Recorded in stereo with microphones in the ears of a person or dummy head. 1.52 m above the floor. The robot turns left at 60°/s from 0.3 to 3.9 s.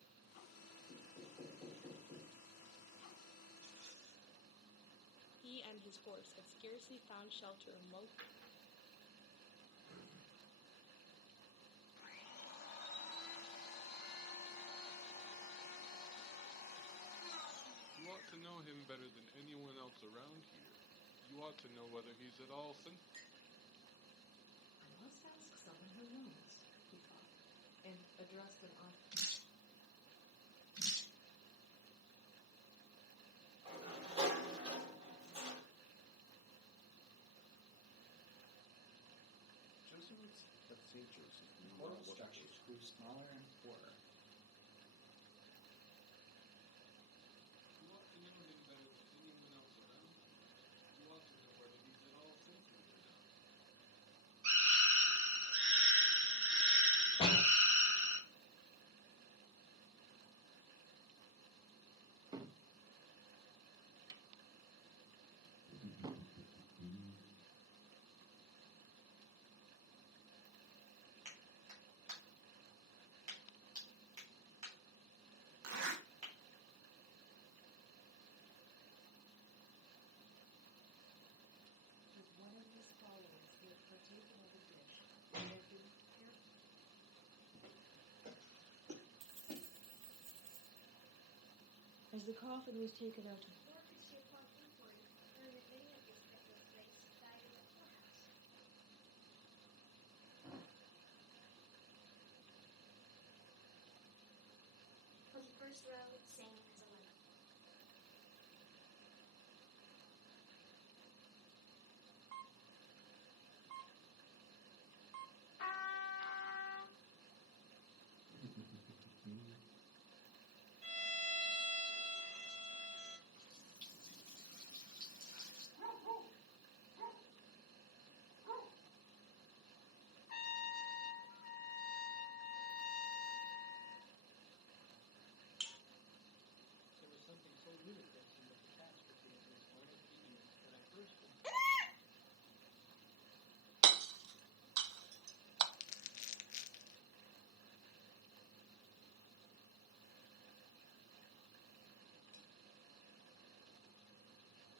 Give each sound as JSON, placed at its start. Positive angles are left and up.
{"t": 0.9, "sound": "knocking", "azimuth_deg": 50, "distance_m": 4.0}
{"t": 3.5, "sound": "a rattle", "side_deg": -80, "distance_m": 4.0}
{"t": 5.4, "sound": "a woman speaking", "side_deg": 30, "distance_m": 0.6}
{"t": 8.2, "sound": "a drawer", "side_deg": -70, "distance_m": 2.5}
{"t": 12.0, "sound": "a blender", "side_deg": 50, "distance_m": 1.3}
{"t": 18.0, "sound": "a man speaking", "side_deg": 5, "distance_m": 0.6}
{"t": 23.1, "sound": "a clink", "side_deg": -30, "distance_m": 1.6}
{"t": 24.8, "sound": "a woman speaking", "side_deg": 35, "distance_m": 1.9}
{"t": 29.1, "sound": "dripping", "side_deg": -70, "distance_m": 5.0}
{"t": 33.6, "sound": "a sliding door", "side_deg": -25, "distance_m": 3.0}
{"t": 39.8, "sound": "a man speaking", "side_deg": 45, "distance_m": 1.6}
{"t": 41.6, "sound": "a man speaking", "side_deg": -35, "distance_m": 1.7}
{"t": 47.8, "sound": "a man speaking", "side_deg": -35, "distance_m": 5.0}
{"t": 54.4, "sound": "a scream", "side_deg": -75, "distance_m": 4.5}
{"t": 57.2, "sound": "a door slam", "side_deg": 30, "distance_m": 1.4}
{"t": 62.3, "sound": "a cupboard door", "side_deg": -20, "distance_m": 0.6}
{"t": 65.7, "sound": "laughter", "side_deg": -90, "distance_m": 2.5}
{"t": 71.2, "sound": "a clap", "side_deg": -35, "distance_m": 3.5}
{"t": 75.6, "sound": "a zipper", "side_deg": -70, "distance_m": 1.9}
{"t": 82.1, "sound": "a woman speaking", "side_deg": -45, "distance_m": 1.8}
{"t": 85.3, "sound": "a door slam", "side_deg": -40, "distance_m": 4.0}
{"t": 87.5, "sound": "footsteps", "side_deg": -35, "distance_m": 5.0}
{"t": 89.2, "sound": "keys jangling", "side_deg": -40, "distance_m": 0.8}
{"t": 92.1, "sound": "a woman speaking", "side_deg": -35, "distance_m": 1.0}
{"t": 93.6, "sound": "a woman speaking", "side_deg": -40, "distance_m": 3.5}
{"t": 100.4, "sound": "a thud", "side_deg": -15, "distance_m": 1.7}
{"t": 105.3, "sound": "a woman speaking", "side_deg": -50, "distance_m": 4.5}
{"t": 112.3, "sound": "a camera shutter", "side_deg": -60, "distance_m": 0.5}
{"t": 115.6, "sound": "a trumpet", "side_deg": 55, "distance_m": 2.0}
{"t": 118.3, "sound": "laughter", "side_deg": -45, "distance_m": 0.9}
{"t": 120.8, "sound": "a violin", "side_deg": -30, "distance_m": 0.7}
{"t": 123.3, "sound": "a running tap", "side_deg": -40, "distance_m": 2.5}
{"t": 125.8, "sound": "a dog barking", "side_deg": -55, "distance_m": 2.5}
{"t": 130.3, "sound": "a trumpet", "side_deg": 45, "distance_m": 0.7}
{"t": 135.6, "sound": "a buzzer", "side_deg": 0, "distance_m": 1.4}
{"t": 137.0, "sound": "a man speaking", "side_deg": 30, "distance_m": 1.3}
{"t": 141.4, "sound": "a baby crying", "side_deg": 0, "distance_m": 1.6}
{"t": 143.8, "sound": "hammering", "side_deg": -65, "distance_m": 0.7}
{"t": 145.7, "sound": "crumpling", "side_deg": 45, "distance_m": 0.9}
{"t": 152.3, "sound": "a dropped coin", "side_deg": 15, "distance_m": 2.5}